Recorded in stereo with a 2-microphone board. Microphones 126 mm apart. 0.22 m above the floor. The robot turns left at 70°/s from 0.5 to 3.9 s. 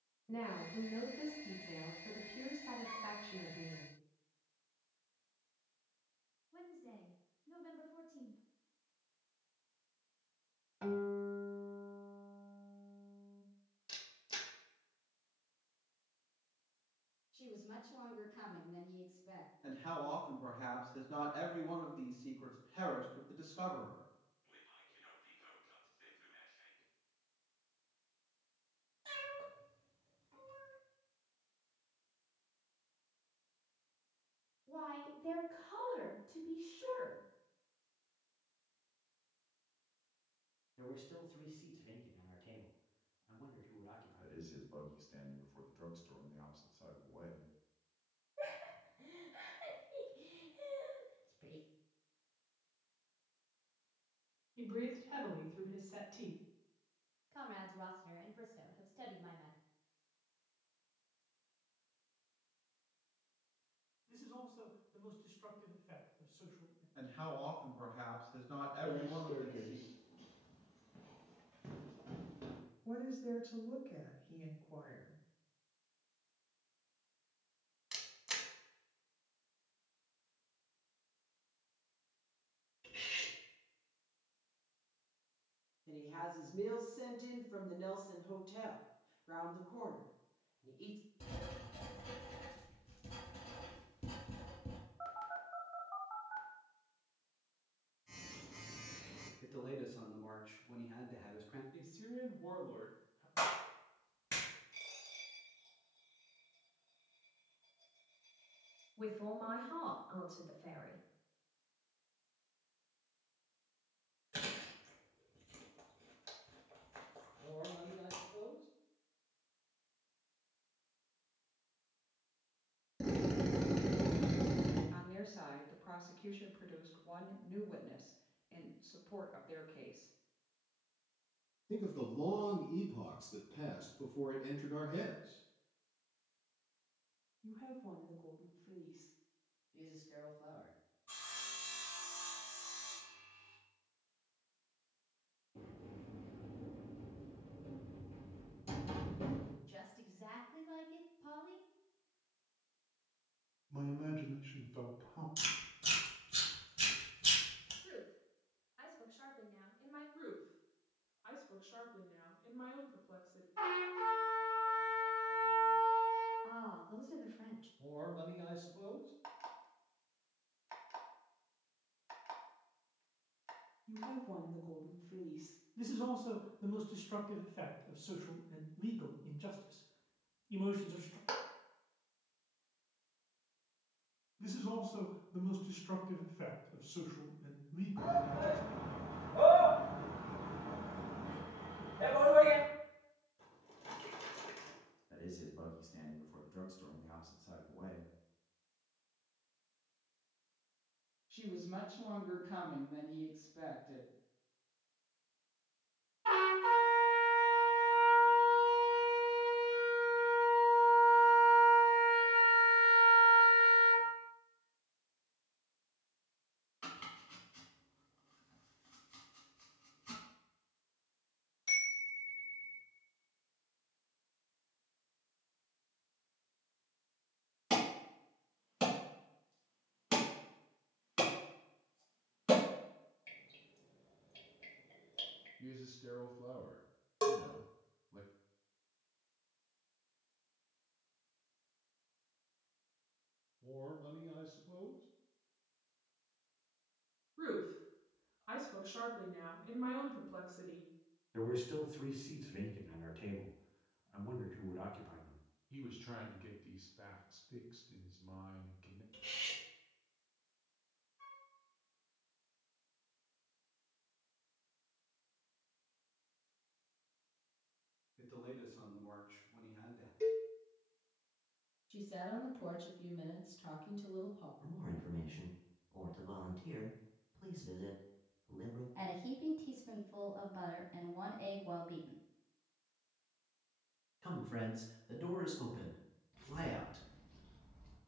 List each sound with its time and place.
0.3 s a woman speaking: 105° left, 1.1 m; by 3.8 s 130° right, 1.1 m
2.8 s a flute: 50° left (ahead or behind), 2.0 m; by 3.1 s 60° left (ahead or behind), 2.0 m
6.5 s a woman speaking: 15° left (ahead or behind), 1.8 m
10.8 s a guitar: 10° right (ahead or behind), 0.6 m
13.9 s a camera shutter: 40° left (ahead or behind), 0.7 m
17.3 s a woman speaking: 45° left (ahead or behind), 2.0 m
19.6 s a man speaking: 30° left (ahead or behind), 1.5 m
24.4 s whispering: 5° left (ahead or behind), 1.8 m
29.1 s a cat meowing: 40° right (ahead or behind), 0.7 m
34.7 s a woman speaking: 5° right (ahead or behind), 1.2 m
40.8 s a man speaking: 40° left (ahead or behind), 1.3 m
44.2 s a man speaking: centre (ahead or behind), 1.0 m
48.4 s laughter: 20° right (ahead or behind), 1.0 m
54.6 s a woman speaking: 30° right (ahead or behind), 1.6 m
57.3 s a woman speaking: 25° right (ahead or behind), 1.1 m
64.1 s a man speaking: 15° right (ahead or behind), 1.9 m
67.0 s a man speaking: 10° right (ahead or behind), 1.9 m
68.8 s footsteps: 80° left, 1.1 m; by 72.6 s 25° right (ahead or behind), 1.2 m
72.8 s a woman speaking: 15° left (ahead or behind), 1.1 m
77.9 s a camera shutter: 5° right (ahead or behind), 0.5 m
82.8 s cutlery clinking: 10° left (ahead or behind), 1.0 m
85.9 s a woman speaking: 40° left (ahead or behind), 2.0 m
91.2 s writing: 60° left (ahead or behind), 1.2 m
95.0 s a phone buzzing: centre (ahead or behind), 0.6 m
99.4 s a man speaking: 10° left (ahead or behind), 1.2 m
101.7 s a woman speaking: 40° left (ahead or behind), 1.2 m
103.4 s a clap: 20° left (ahead or behind), 1.5 m
104.7 s a dropped coin: 25° left (ahead or behind), 1.0 m
109.0 s a man speaking: centre (ahead or behind), 1.1 m
114.3 s chewing: 20° right (ahead or behind), 0.9 m
117.4 s a man speaking: 15° right (ahead or behind), 1.0 m
123.0 s a drill: centre (ahead or behind), 0.9 m
124.9 s a woman speaking: 15° left (ahead or behind), 1.0 m
131.7 s a man speaking: 30° left (ahead or behind), 1.5 m
137.4 s a woman speaking: 30° left (ahead or behind), 1.0 m
139.7 s a man speaking: 20° left (ahead or behind), 1.8 m
141.1 s sawing: 15° left (ahead or behind), 1.7 m
145.6 s a sliding door: 60° left (ahead or behind), 1.2 m
149.7 s a woman speaking: 25° left (ahead or behind), 1.3 m
153.7 s a man speaking: 5° left (ahead or behind), 1.1 m
155.4 s chewing: 45° right (ahead or behind), 0.8 m
157.8 s a woman speaking: 10° left (ahead or behind), 1.7 m
160.1 s a woman speaking: 40° left (ahead or behind), 1.9 m
163.6 s a trumpet: 30° right (ahead or behind), 1.4 m
166.4 s a woman speaking: centre (ahead or behind), 1.0 m
167.8 s a man speaking: 20° right (ahead or behind), 1.0 m
169.2 s an alarm clock: 20° right (ahead or behind), 0.7 m
173.9 s a woman speaking: 25° right (ahead or behind), 1.3 m
175.8 s a man speaking: 30° left (ahead or behind), 1.1 m
181.3 s a clap: 15° right (ahead or behind), 1.0 m
184.4 s a man speaking: 30° left (ahead or behind), 1.8 m
188.0 s a shout: 25° right (ahead or behind), 1.2 m
193.4 s a drawer: 50° left (ahead or behind), 1.0 m
195.1 s a man speaking: 30° left (ahead or behind), 1.3 m
201.3 s a woman speaking: 20° right (ahead or behind), 1.7 m
206.2 s a trumpet: 45° right (ahead or behind), 0.8 m
216.8 s chopping: 15° left (ahead or behind), 1.4 m
221.7 s a chime: 40° left (ahead or behind), 2.0 m
227.7 s an alarm: 5° left (ahead or behind), 2.0 m
233.3 s dripping: 25° left (ahead or behind), 1.4 m
235.6 s a man speaking: 25° right (ahead or behind), 1.1 m
237.2 s a bell: 30° left (ahead or behind), 1.1 m
243.6 s a man speaking: 35° right (ahead or behind), 1.4 m
247.4 s a woman speaking: 30° right (ahead or behind), 1.9 m
251.3 s a man speaking: 5° right (ahead or behind), 1.0 m
255.7 s a man speaking: 10° right (ahead or behind), 1.0 m
259.1 s cutlery clinking: 30° left (ahead or behind), 1.1 m
261.2 s a flute: 20° left (ahead or behind), 1.8 m
268.2 s a man speaking: 15° left (ahead or behind), 2.0 m
270.2 s a cowbell: 20° right (ahead or behind), 1.0 m
271.9 s a woman speaking: 50° left (ahead or behind), 1.9 m
274.6 s a man speaking: 20° right (ahead or behind), 1.9 m
278.9 s a woman speaking: 15° right (ahead or behind), 1.1 m
284.2 s a man speaking: centre (ahead or behind), 1.2 m
286.3 s a child speaking: 15° left (ahead or behind), 2.0 m